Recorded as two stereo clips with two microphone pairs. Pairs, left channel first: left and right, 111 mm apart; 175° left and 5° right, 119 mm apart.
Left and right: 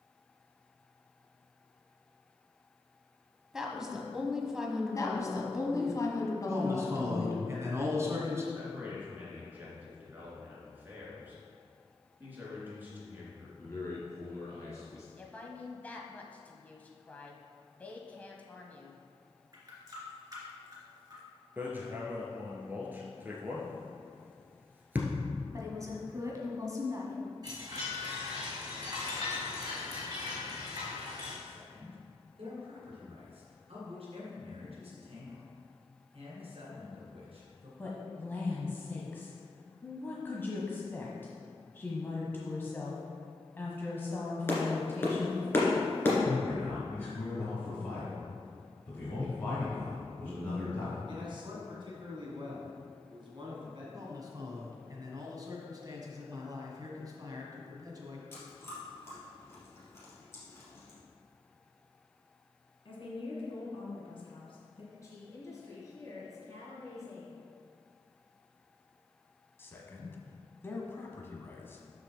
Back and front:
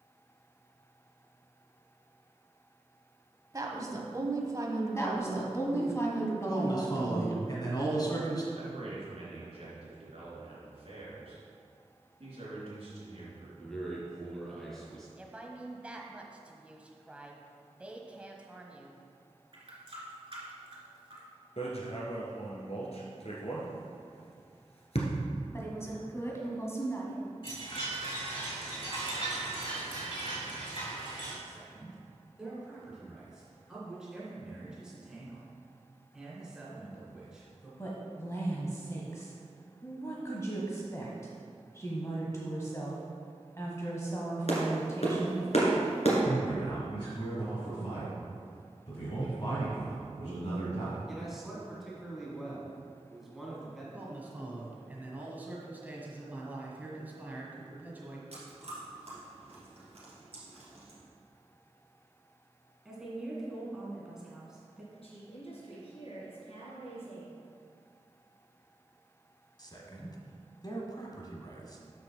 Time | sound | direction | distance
3.5 | a woman speaking | 10° right | 1.1 m
5.0 | a woman speaking | 125° left | 1.2 m
6.5 | a man speaking | 145° right | 1.7 m
8.6 | a man speaking | 20° right | 3 m
13.6 | a man speaking | 90° left | 1.5 m
15.2 | a woman speaking | 45° left | 0.9 m
19.5 | a running tap | 40° right | 2.5 m
21.6 | hammering | 160° right | 1.4 m
25.5 | a woman speaking | 130° right | 1.4 m
27.4 | a chime | 140° right | 3 m
31.4 | a man speaking | 85° right | 2 m
37.8 | a woman speaking | 140° left | 1.1 m
44.5 | a clap | 160° left | 2 m
46.2 | a man speaking | 150° left | 2.5 m
51.1 | a man speaking | 90° right | 2 m
53.9 | a man speaking | 70° right | 1.5 m
58.3 | chewing | 25° left | 3 m
62.9 | a woman speaking | 80° left | 2.5 m
64.9 | a woman speaking | 150° left | 3 m
69.6 | a man speaking | 150° left | 1.2 m